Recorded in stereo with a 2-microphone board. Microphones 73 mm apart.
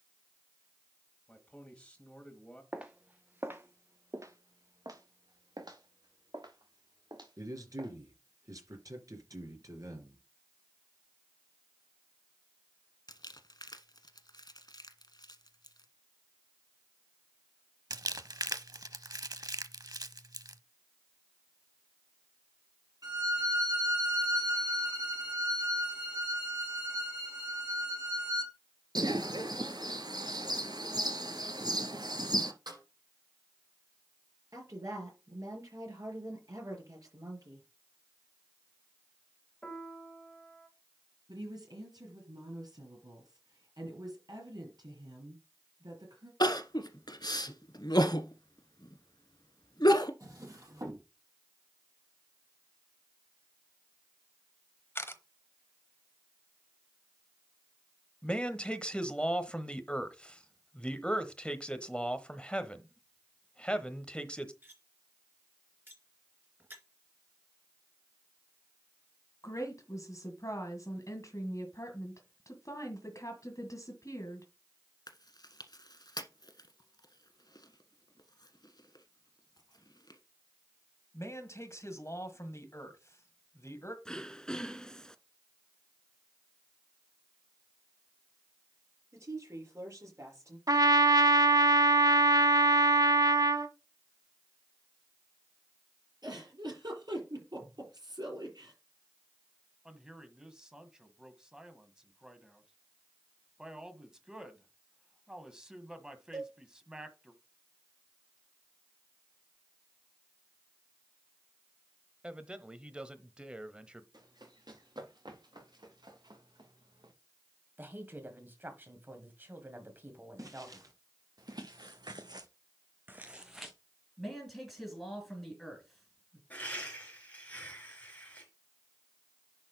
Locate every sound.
1.3 s a man speaking: 15° left (ahead or behind), 1.8 m
2.7 s footsteps: 15° right (ahead or behind), 1.7 m; by 7.9 s 85° right, 3.5 m
7.4 s a man speaking: 55° right (ahead or behind), 3.5 m
13.1 s crumpling: 75° left (ahead or behind), 1.0 m
17.9 s crumpling: 60° right (ahead or behind), 0.7 m
23.0 s a violin: 60° right (ahead or behind), 3 m
28.9 s a bird: 75° right (ahead or behind), 1.4 m
32.7 s a snare drum: 70° right (ahead or behind), 6.5 m
34.5 s a woman speaking: 55° right (ahead or behind), 4.5 m
39.6 s a piano: 15° left (ahead or behind), 1.6 m
41.3 s a woman speaking: 70° right (ahead or behind), 6.5 m
46.4 s crying: 80° left, 1.0 m
50.2 s a drawer: 55° right (ahead or behind), 5 m
55.0 s a camera shutter: 35° left (ahead or behind), 1.0 m
58.2 s a man speaking: 15° left (ahead or behind), 1.0 m
64.6 s cutlery clinking: 30° right (ahead or behind), 2 m
69.4 s a woman speaking: 50° left (ahead or behind), 1.9 m
75.1 s chewing: 75° left (ahead or behind), 1.3 m
81.1 s a man speaking: 45° left (ahead or behind), 1.7 m
84.0 s throat clearing: 10° left (ahead or behind), 0.6 m
89.1 s a woman speaking: 45° right (ahead or behind), 6 m
90.7 s a trumpet: 60° right (ahead or behind), 0.7 m
96.2 s a giggle: 70° right (ahead or behind), 6.5 m
99.8 s a man speaking: 10° right (ahead or behind), 1.5 m
106.3 s a cowbell: 65° right (ahead or behind), 6 m
112.2 s a man speaking: 15° right (ahead or behind), 1.0 m
114.1 s running footsteps: 75° right (ahead or behind), 4 m; by 117.1 s 85° right, 2.5 m
117.8 s a woman speaking: 30° right (ahead or behind), 1.9 m
120.4 s footsteps: 55° right (ahead or behind), 3 m; by 123.7 s centre (ahead or behind), 1.7 m
124.2 s a man speaking: 5° left (ahead or behind), 3.5 m
126.5 s laughter: 20° left (ahead or behind), 4.5 m